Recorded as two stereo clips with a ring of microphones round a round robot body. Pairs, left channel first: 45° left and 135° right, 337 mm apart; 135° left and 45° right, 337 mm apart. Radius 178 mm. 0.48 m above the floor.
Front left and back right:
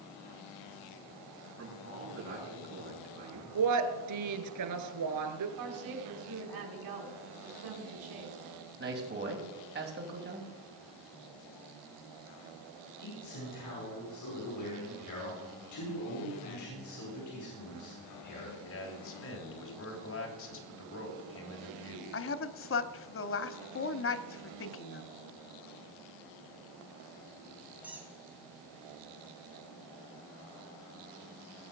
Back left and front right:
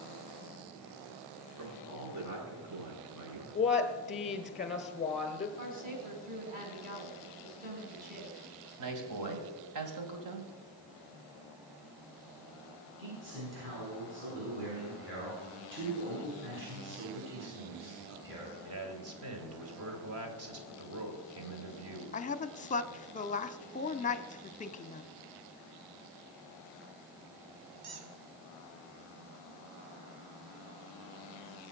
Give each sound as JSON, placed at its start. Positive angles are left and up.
{"t": 1.6, "sound": "a man speaking", "azimuth_deg": -85, "distance_m": 7.5}
{"t": 3.5, "sound": "a woman speaking", "azimuth_deg": -155, "distance_m": 1.9}
{"t": 5.6, "sound": "a woman speaking", "azimuth_deg": -110, "distance_m": 4.5}
{"t": 8.8, "sound": "a man speaking", "azimuth_deg": -75, "distance_m": 3.0}
{"t": 13.0, "sound": "a man speaking", "azimuth_deg": 10, "distance_m": 7.0}
{"t": 18.6, "sound": "a man speaking", "azimuth_deg": 0, "distance_m": 3.0}
{"t": 22.1, "sound": "a woman speaking", "azimuth_deg": 75, "distance_m": 0.9}
{"t": 27.8, "sound": "a squeak", "azimuth_deg": -50, "distance_m": 2.0}